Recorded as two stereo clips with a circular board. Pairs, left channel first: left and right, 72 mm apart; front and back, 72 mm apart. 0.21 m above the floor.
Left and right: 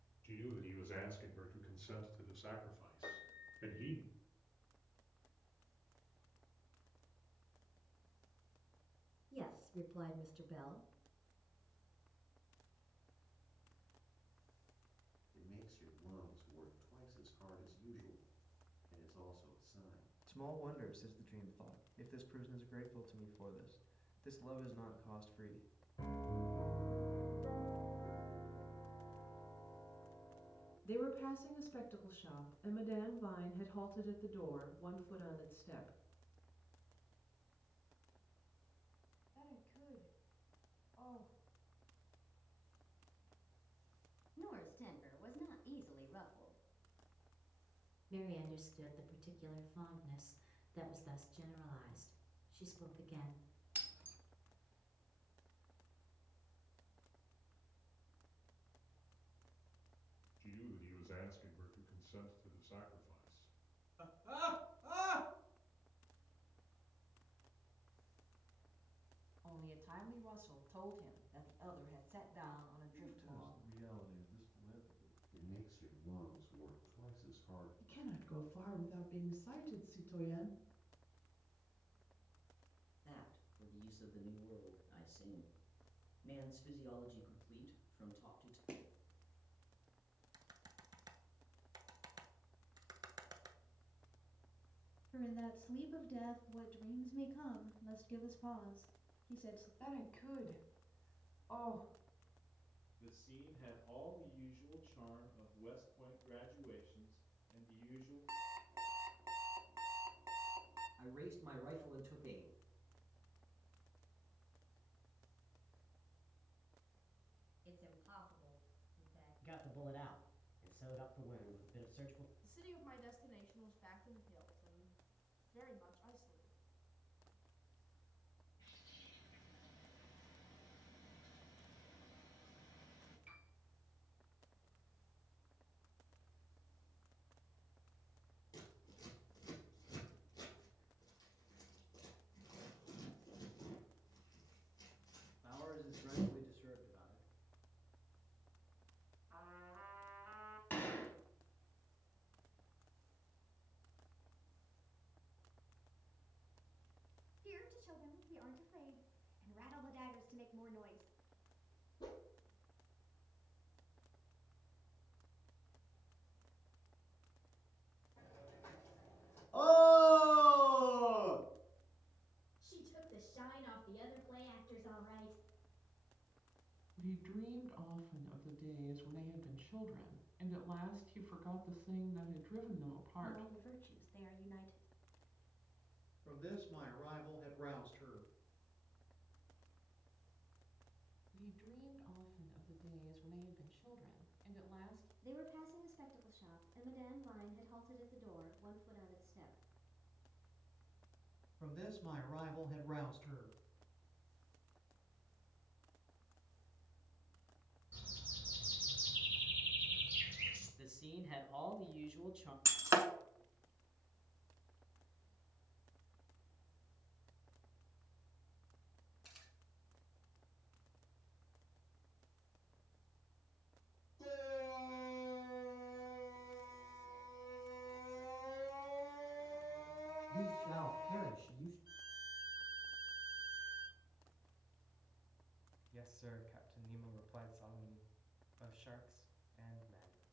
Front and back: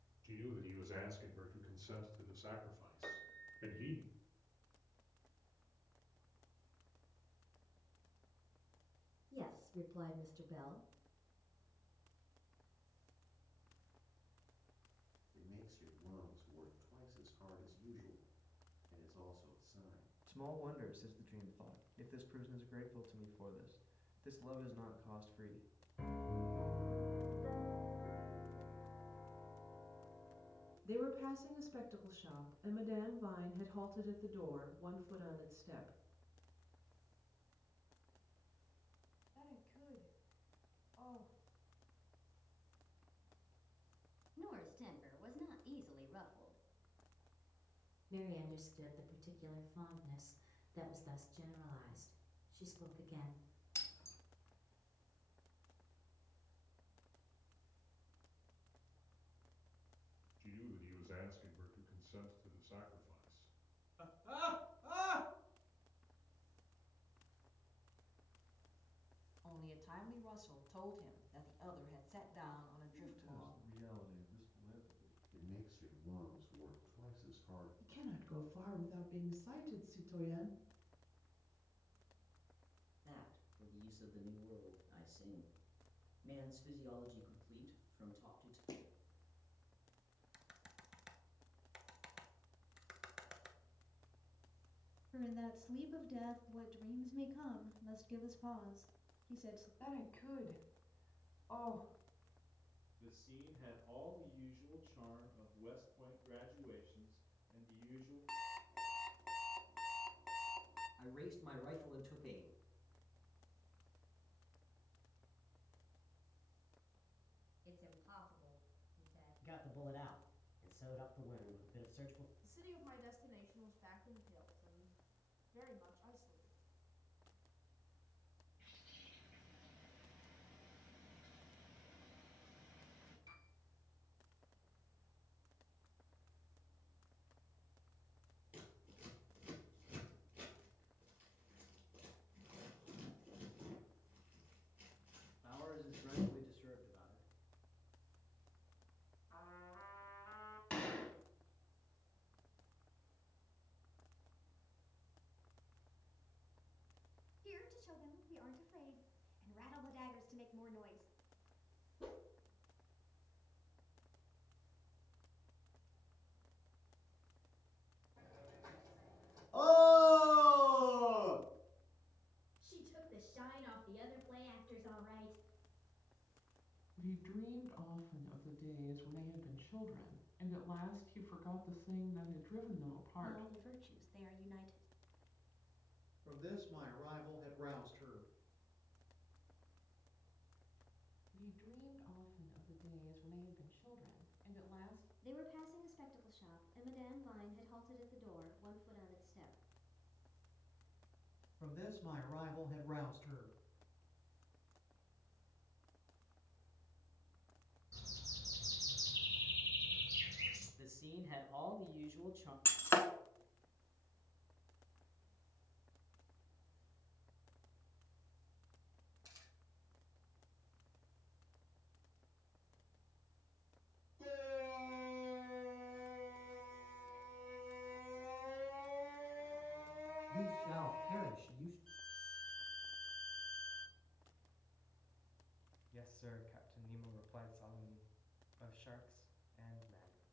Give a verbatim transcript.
to you that he was asking her to consent to the sacrifice. And he Yes, replied Mister Bell. It makes your lungs work twice as hard as usual, and it's also a sign. Small wonder, says the dream thought, if this person is grateful to me for this. This love is not cost-free. They were passing a spectacle shop, and Madame Vine had halted at the door, one foot on its step. That I could. Oh. Nora's temper was not easily ruffled. Mary understood the particular fondness that was thus generalized. She spoke again. To you that he was asking her to consent to the sacrifice. Ah! Ah! Ah! Only a timely rustle told him that the other had sat down on a drift log. The reality of this philanthropy. It makes your lungs work twice as hard. You cannot go far without being sighted, citoyen. That, for the use of the new world, I sing. Man's physiology complete from top to toe. For in that sleep of death, what dreams may come must give us pause. He said, that I could. Oh. The scene had all the usual charm of West Point graduations and the usual... I raised my rifle and took aim. It's impossible, he said. Got the bullet out and sewed up the wound with a bit of surgical... The city of my destination was back in the hills and very much isolated. Bowers is dreadfully disturbed about it. Here to show them we aren't afraid, and rattle the daggers to make more noise. Oh! She took the shine off the other play actors, all right. He dreamed often of the days when they had been children, and at last he forgot the thing that had driven them apart. In all the virtues, they are united. From this my arrival had roused her. He dreamed often of the days when they had been children, and at last... They were passing a spectacle shop, and Madame Vine had halted at the door, one foot on its step. From this my arrival had roused her. The scene had all the usual charm. You shall perish. You sh Yes, sir, Captain Nemo replied solemnly. Of sharks and men.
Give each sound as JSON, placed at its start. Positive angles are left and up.
{"t": 0.2, "sound": "a man speaking", "azimuth_deg": 145, "distance_m": 3.5}
{"t": 3.0, "sound": "a piano", "azimuth_deg": 75, "distance_m": 1.1}
{"t": 9.3, "sound": "a woman speaking", "azimuth_deg": -175, "distance_m": 1.8}
{"t": 15.3, "sound": "a man speaking", "azimuth_deg": 170, "distance_m": 3.0}
{"t": 20.3, "sound": "a man speaking", "azimuth_deg": 155, "distance_m": 1.0}
{"t": 26.0, "sound": "a piano", "azimuth_deg": 95, "distance_m": 1.7}
{"t": 30.9, "sound": "a woman speaking", "azimuth_deg": 145, "distance_m": 1.8}
{"t": 39.4, "sound": "a woman speaking", "azimuth_deg": 60, "distance_m": 1.6}
{"t": 44.4, "sound": "a woman speaking", "azimuth_deg": 120, "distance_m": 1.2}
{"t": 48.1, "sound": "a woman speaking", "azimuth_deg": -170, "distance_m": 2.5}
{"t": 53.8, "sound": "breaking glass", "azimuth_deg": -35, "distance_m": 1.1}
{"t": 60.4, "sound": "a man speaking", "azimuth_deg": 140, "distance_m": 3.5}
{"t": 64.0, "sound": "a scream", "azimuth_deg": -130, "distance_m": 2.5}
{"t": 69.4, "sound": "a woman speaking", "azimuth_deg": -95, "distance_m": 1.3}
{"t": 72.9, "sound": "a man speaking", "azimuth_deg": -135, "distance_m": 1.0}
{"t": 75.3, "sound": "a man speaking", "azimuth_deg": 100, "distance_m": 2.5}
{"t": 77.8, "sound": "a woman speaking", "azimuth_deg": 145, "distance_m": 2.5}
{"t": 83.0, "sound": "a man speaking", "azimuth_deg": 145, "distance_m": 2.5}
{"t": 88.7, "sound": "footsteps", "azimuth_deg": -15, "distance_m": 0.7}
{"t": 90.3, "sound": "typing on a keyboard", "azimuth_deg": -100, "distance_m": 0.6}
{"t": 95.1, "sound": "a woman speaking", "azimuth_deg": 115, "distance_m": 1.1}
{"t": 99.8, "sound": "a woman speaking", "azimuth_deg": 40, "distance_m": 1.2}
{"t": 103.0, "sound": "a man speaking", "azimuth_deg": 140, "distance_m": 1.8}
{"t": 108.3, "sound": "an alarm clock", "azimuth_deg": -85, "distance_m": 0.5}
{"t": 111.0, "sound": "a man speaking", "azimuth_deg": -100, "distance_m": 1.6}
{"t": 117.7, "sound": "a woman speaking", "azimuth_deg": -150, "distance_m": 3.0}
{"t": 119.4, "sound": "a man speaking", "azimuth_deg": 35, "distance_m": 1.3}
{"t": 122.4, "sound": "a woman speaking", "azimuth_deg": 160, "distance_m": 1.7}
{"t": 128.6, "sound": "a bird", "azimuth_deg": 110, "distance_m": 4.0}
{"t": 133.3, "sound": "a piano", "azimuth_deg": -165, "distance_m": 1.7}
{"t": 138.5, "sound": "scissors", "azimuth_deg": 115, "distance_m": 2.5}
{"t": 145.4, "sound": "a man speaking", "azimuth_deg": -110, "distance_m": 1.8}
{"t": 149.3, "sound": "a trumpet", "azimuth_deg": -30, "distance_m": 1.8}
{"t": 150.7, "sound": "a gunshot", "azimuth_deg": 60, "distance_m": 1.3}
{"t": 157.4, "sound": "a woman speaking", "azimuth_deg": -75, "distance_m": 1.1}
{"t": 162.0, "sound": "a whoosh", "azimuth_deg": 90, "distance_m": 1.5}
{"t": 168.2, "sound": "a hiss", "azimuth_deg": 145, "distance_m": 3.5}
{"t": 169.5, "sound": "a shout", "azimuth_deg": 50, "distance_m": 1.4}
{"t": 172.6, "sound": "a woman speaking", "azimuth_deg": 110, "distance_m": 2.5}
{"t": 177.0, "sound": "a woman speaking", "azimuth_deg": -30, "distance_m": 1.4}
{"t": 183.2, "sound": "a woman speaking", "azimuth_deg": 95, "distance_m": 1.1}
{"t": 186.2, "sound": "a man speaking", "azimuth_deg": 155, "distance_m": 3.0}
{"t": 191.3, "sound": "a woman speaking", "azimuth_deg": 0, "distance_m": 1.5}
{"t": 195.2, "sound": "a woman speaking", "azimuth_deg": -90, "distance_m": 1.8}
{"t": 201.6, "sound": "a man speaking", "azimuth_deg": 10, "distance_m": 1.5}
{"t": 207.9, "sound": "a bird", "azimuth_deg": -150, "distance_m": 2.5}
{"t": 210.8, "sound": "a man speaking", "azimuth_deg": -160, "distance_m": 1.2}
{"t": 212.7, "sound": "breaking glass", "azimuth_deg": -50, "distance_m": 0.8}
{"t": 219.2, "sound": "a camera shutter", "azimuth_deg": 180, "distance_m": 1.8}
{"t": 224.2, "sound": "a shout", "azimuth_deg": 120, "distance_m": 3.0}
{"t": 230.3, "sound": "a man speaking", "azimuth_deg": 105, "distance_m": 3.5}
{"t": 231.9, "sound": "a violin", "azimuth_deg": -80, "distance_m": 1.2}
{"t": 235.9, "sound": "a man speaking", "azimuth_deg": -30, "distance_m": 1.0}